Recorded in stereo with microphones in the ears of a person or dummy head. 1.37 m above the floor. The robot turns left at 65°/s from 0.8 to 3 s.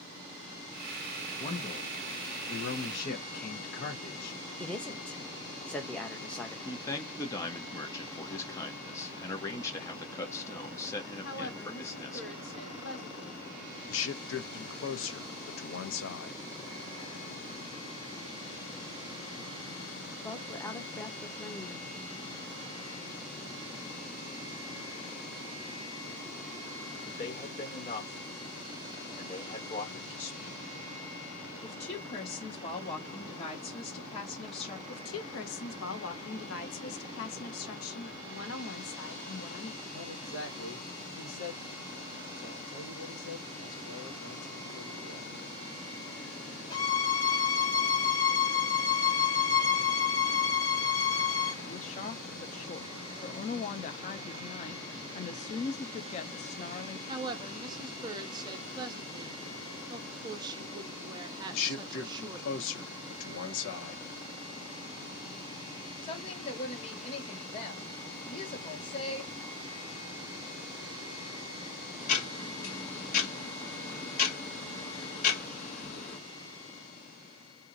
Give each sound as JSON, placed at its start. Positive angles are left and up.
{"t": 1.4, "sound": "a man speaking", "azimuth_deg": 160, "distance_m": 1.0}
{"t": 4.6, "sound": "a man speaking", "side_deg": 10, "distance_m": 0.7}
{"t": 6.7, "sound": "a man speaking", "side_deg": 15, "distance_m": 0.8}
{"t": 11.2, "sound": "a woman speaking", "side_deg": 80, "distance_m": 1.6}
{"t": 13.9, "sound": "a man speaking", "side_deg": 70, "distance_m": 0.8}
{"t": 20.2, "sound": "a woman speaking", "side_deg": 15, "distance_m": 0.6}
{"t": 27.1, "sound": "a man speaking", "side_deg": 40, "distance_m": 1.7}
{"t": 31.6, "sound": "a woman speaking", "side_deg": 40, "distance_m": 1.3}
{"t": 34.9, "sound": "a woman speaking", "side_deg": 90, "distance_m": 1.1}
{"t": 39.9, "sound": "a man speaking", "side_deg": 75, "distance_m": 1.6}
{"t": 46.7, "sound": "a violin", "side_deg": 25, "distance_m": 1.0}
{"t": 51.6, "sound": "a woman speaking", "side_deg": 40, "distance_m": 0.6}
{"t": 57.1, "sound": "a woman speaking", "side_deg": -25, "distance_m": 0.9}
{"t": 61.5, "sound": "a man speaking", "side_deg": 75, "distance_m": 1.3}
{"t": 66.0, "sound": "a woman speaking", "side_deg": 30, "distance_m": 1.5}
{"t": 72.0, "sound": "ticking", "side_deg": 50, "distance_m": 1.4}